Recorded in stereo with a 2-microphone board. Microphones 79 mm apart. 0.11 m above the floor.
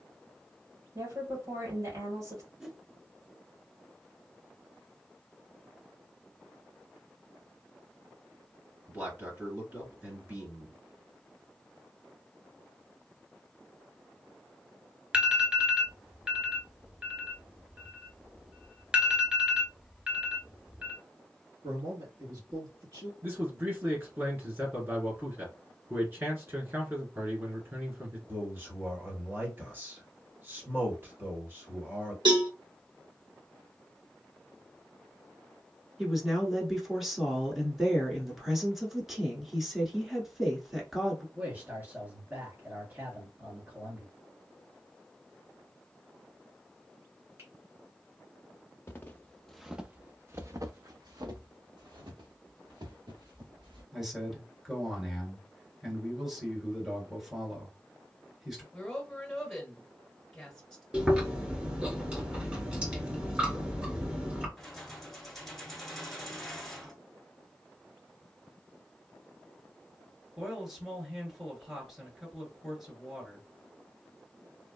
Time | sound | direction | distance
0.9 | a woman speaking | 45° right (ahead or behind) | 2 m
2.6 | a whoosh | 5° right (ahead or behind) | 1.0 m
8.9 | a man speaking | 25° right (ahead or behind) | 1.7 m
15.1 | an alarm | 15° right (ahead or behind) | 1.0 m
21.6 | a man speaking | 50° right (ahead or behind) | 2.5 m
23.2 | a man speaking | 25° right (ahead or behind) | 1.5 m
28.3 | a man speaking | 25° right (ahead or behind) | 1.7 m
32.2 | a cowbell | 85° right | 1.2 m
36.0 | a woman speaking | centre (ahead or behind) | 1.1 m
41.4 | a man speaking | 25° right (ahead or behind) | 1.8 m
47.4 | a finger snap | 35° right (ahead or behind) | 1.6 m
48.9 | footsteps | 35° left (ahead or behind) | 0.7 m
53.9 | a man speaking | centre (ahead or behind) | 1.5 m
58.7 | a woman speaking | 10° left (ahead or behind) | 1.6 m
60.9 | chewing | 10° right (ahead or behind) | 1.2 m
64.6 | keys jangling | 5° left (ahead or behind) | 1.3 m
70.4 | a man speaking | centre (ahead or behind) | 1.5 m